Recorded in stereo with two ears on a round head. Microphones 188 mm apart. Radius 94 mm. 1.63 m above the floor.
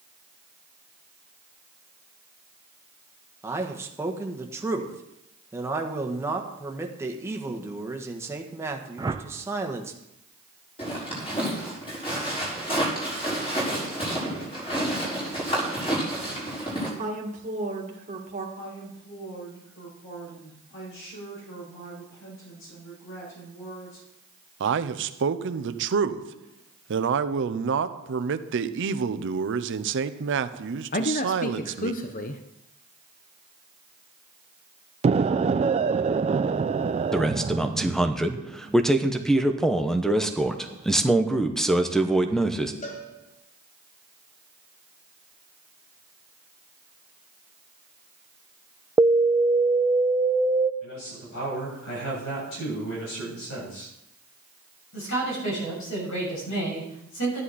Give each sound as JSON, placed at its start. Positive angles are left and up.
{"t": 3.4, "sound": "a man speaking", "side_deg": -10, "distance_m": 1.4}
{"t": 9.0, "sound": "a whoosh", "side_deg": -20, "distance_m": 0.7}
{"t": 10.8, "sound": "a zipper", "side_deg": 30, "distance_m": 4.5}
{"t": 17.0, "sound": "a woman speaking", "side_deg": -35, "distance_m": 2.0}
{"t": 18.6, "sound": "a woman speaking", "side_deg": 65, "distance_m": 8.0}
{"t": 24.6, "sound": "a man speaking", "side_deg": -60, "distance_m": 0.8}
{"t": 30.9, "sound": "a man speaking", "side_deg": 40, "distance_m": 0.8}
{"t": 35.0, "sound": "an explosion", "side_deg": -30, "distance_m": 0.5}
{"t": 37.1, "sound": "a man speaking", "side_deg": 0, "distance_m": 0.8}
{"t": 42.8, "sound": "a cowbell", "side_deg": 35, "distance_m": 2.0}
{"t": 49.0, "sound": "an alarm", "side_deg": -15, "distance_m": 0.5}
{"t": 50.8, "sound": "a man speaking", "side_deg": 80, "distance_m": 8.5}
{"t": 54.9, "sound": "a man speaking", "side_deg": 70, "distance_m": 7.5}